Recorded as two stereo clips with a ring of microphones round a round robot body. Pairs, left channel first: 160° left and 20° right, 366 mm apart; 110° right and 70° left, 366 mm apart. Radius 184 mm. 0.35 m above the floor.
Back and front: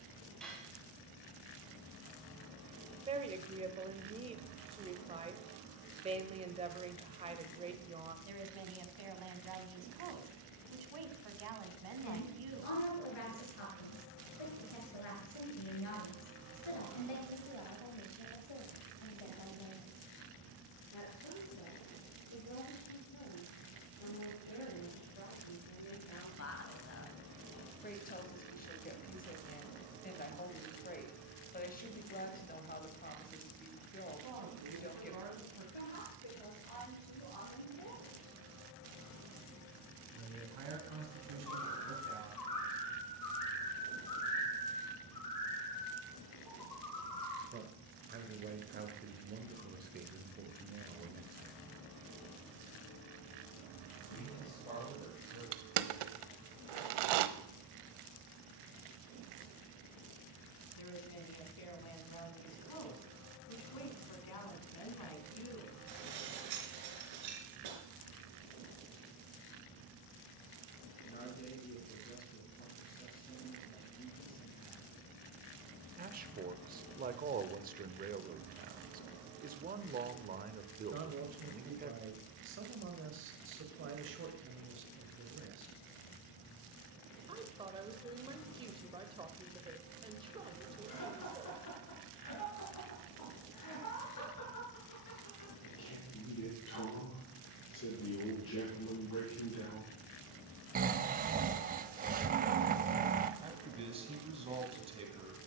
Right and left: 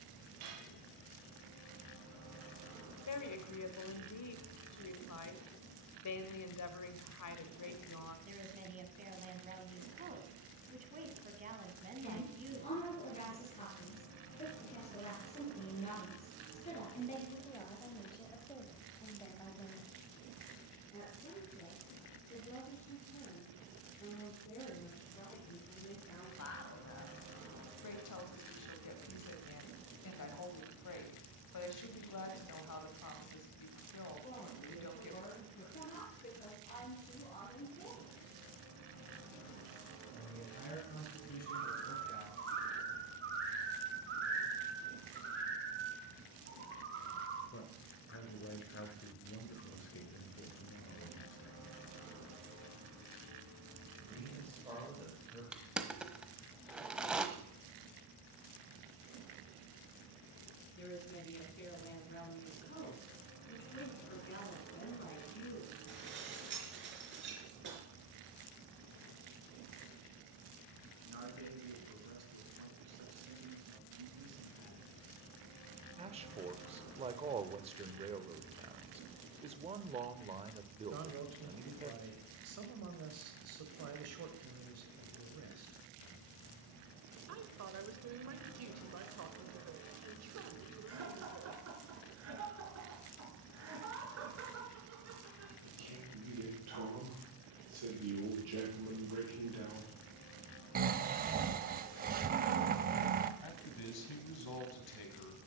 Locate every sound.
0.4 s cutlery clinking: 70° left, 6 m
3.1 s a woman speaking: 90° right, 1.5 m
8.2 s a woman speaking: straight ahead, 2.5 m
12.0 s a woman speaking: 175° left, 5 m
17.4 s a woman speaking: 170° left, 1.9 m
20.9 s a woman speaking: 175° left, 4.5 m
26.4 s a woman speaking: 155° right, 2 m
27.8 s a woman speaking: 140° right, 2 m
34.2 s a woman speaking: 45° right, 2.5 m
35.7 s a woman speaking: 175° right, 6.5 m
40.1 s a man speaking: 45° right, 4.5 m
41.5 s a bird: 130° left, 4 m
47.5 s a man speaking: 75° right, 1.6 m
54.0 s a man speaking: 150° left, 6.5 m
55.5 s crushing: 20° right, 1.0 m
60.8 s a woman speaking: 175° right, 3 m
65.9 s dishes clattering: 5° left, 4 m
71.0 s a man speaking: 90° left, 4 m
76.0 s a man speaking: 15° left, 1.0 m
80.9 s a man speaking: 30° left, 1.7 m
87.3 s a woman speaking: 50° left, 1.7 m
90.9 s laughter: 120° left, 5 m
95.6 s a man speaking: 100° left, 7.5 m
100.8 s snoring: 25° left, 0.7 m
103.4 s a man speaking: 95° right, 2.5 m